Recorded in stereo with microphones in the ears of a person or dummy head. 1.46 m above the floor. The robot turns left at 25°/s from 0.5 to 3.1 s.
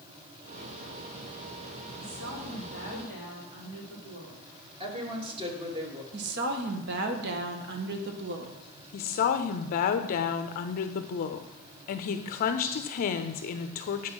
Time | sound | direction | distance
2.0 | a woman speaking | 70° right (ahead or behind) | 3 m
4.8 | a woman speaking | 30° right (ahead or behind) | 2.0 m
6.1 | a woman speaking | 60° right (ahead or behind) | 1.5 m
8.9 | a woman speaking | 50° left (ahead or behind) | 0.8 m